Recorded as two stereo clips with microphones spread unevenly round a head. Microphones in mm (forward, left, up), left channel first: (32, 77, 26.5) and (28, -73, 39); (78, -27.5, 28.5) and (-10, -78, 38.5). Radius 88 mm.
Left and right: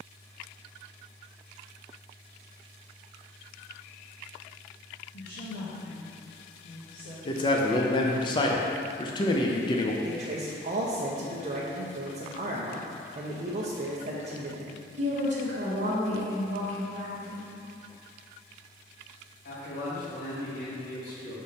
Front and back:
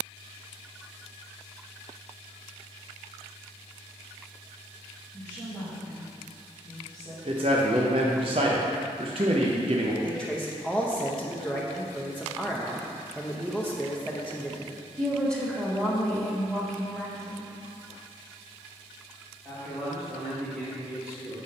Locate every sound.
5.1 s a woman speaking: 85° left, 2 m
7.2 s a man speaking: 155° left, 0.6 m
10.0 s a man speaking: 55° right, 0.7 m
15.0 s a woman speaking: 55° right, 1.2 m
19.4 s a man speaking: 120° left, 2 m